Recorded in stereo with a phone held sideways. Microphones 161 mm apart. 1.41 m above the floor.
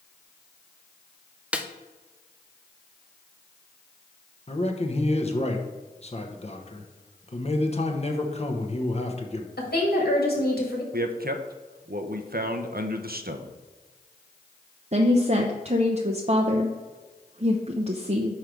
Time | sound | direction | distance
1.5 | a snare drum | 10° right (ahead or behind) | 0.5 m
4.5 | a man speaking | 40° left (ahead or behind) | 0.9 m
9.6 | a woman speaking | 75° left (ahead or behind) | 2 m
10.9 | a man speaking | 70° right (ahead or behind) | 0.7 m
14.9 | a woman speaking | 45° right (ahead or behind) | 0.6 m